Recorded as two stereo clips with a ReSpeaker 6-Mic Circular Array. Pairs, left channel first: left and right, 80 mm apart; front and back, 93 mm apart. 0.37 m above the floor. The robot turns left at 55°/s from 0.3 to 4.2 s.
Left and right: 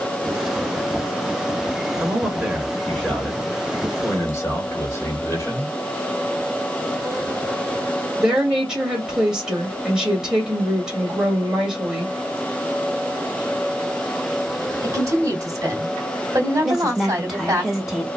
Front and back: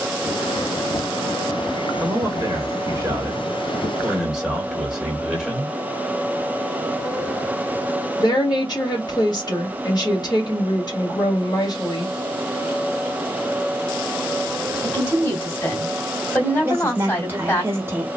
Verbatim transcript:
"Hello up there," he shouted, pulling himself to a sitting position. There nature had placed her, and she had taken root and grown mightily. He continued to spin, but he never Missus lost sight of the fact hesitated.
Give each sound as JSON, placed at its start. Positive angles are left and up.
{"t": 2.0, "sound": "a man speaking", "azimuth_deg": -135, "distance_m": 1.7}
{"t": 8.2, "sound": "a woman speaking", "azimuth_deg": -10, "distance_m": 2.0}
{"t": 14.8, "sound": "a woman speaking", "azimuth_deg": -55, "distance_m": 2.0}
{"t": 16.6, "sound": "a woman speaking", "azimuth_deg": -170, "distance_m": 1.5}